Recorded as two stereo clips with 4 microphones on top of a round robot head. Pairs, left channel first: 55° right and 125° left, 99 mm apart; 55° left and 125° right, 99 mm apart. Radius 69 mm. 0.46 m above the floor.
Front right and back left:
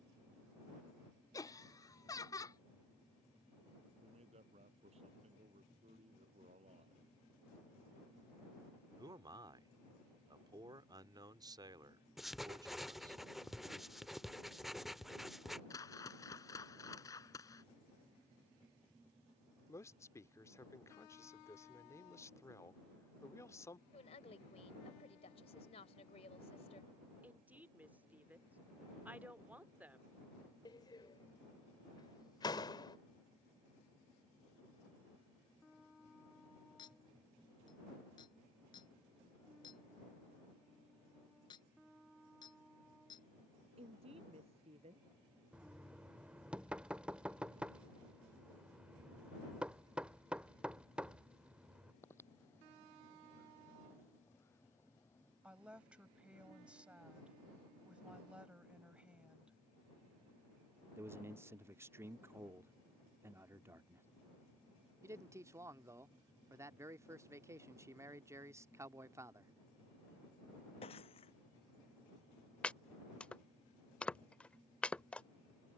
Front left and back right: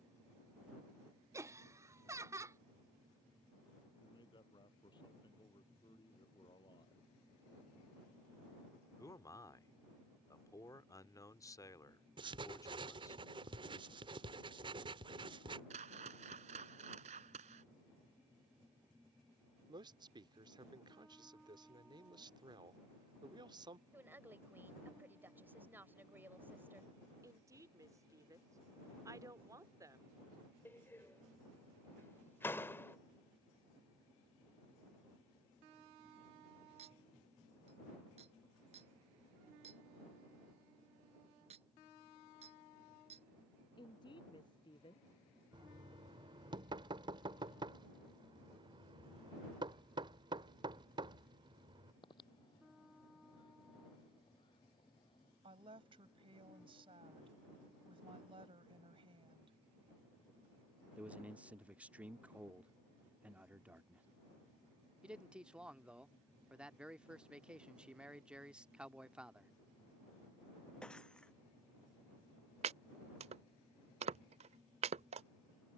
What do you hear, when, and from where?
1.3 s laughter: 85° right
4.0 s a man speaking: 105° left
9.0 s a man speaking: 95° left
12.2 s writing: 150° right
15.7 s a whoosh: 115° right
19.7 s a man speaking: 105° right
23.9 s a woman speaking: 55° right
27.2 s a woman speaking: 165° right
30.6 s a door slam: 10° right
36.8 s a clink: 105° right
43.8 s a woman speaking: 100° left
45.5 s knocking: 155° right
52.0 s breathing: 10° left
55.4 s a woman speaking: 155° right
61.0 s a man speaking: 170° left
65.0 s a man speaking: 160° left
70.8 s breaking glass: 25° right
72.6 s chopping: 135° right